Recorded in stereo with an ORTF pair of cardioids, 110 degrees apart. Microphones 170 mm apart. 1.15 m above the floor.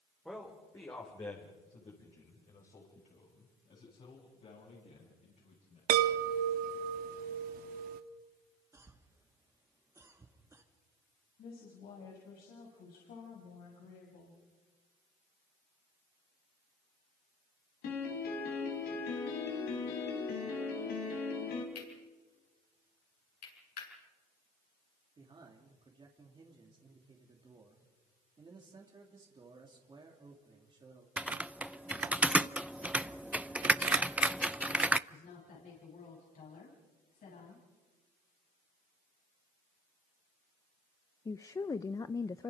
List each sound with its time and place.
0.2 s a man speaking: 5° left, 3.5 m; by 5.8 s 55° left, 10 m
5.9 s a chime: 65° right, 1.4 m
8.7 s a cough: 20° right, 2.5 m
11.4 s a woman speaking: 65° left, 6.5 m
17.8 s a piano: 70° left, 5.5 m
21.8 s cutlery clinking: 65° left, 8.5 m
25.2 s a man speaking: 30° right, 3 m
31.2 s typing on a keyboard: 10° right, 0.5 m
35.1 s a woman speaking: 55° left, 8 m
41.2 s a woman speaking: 20° left, 0.5 m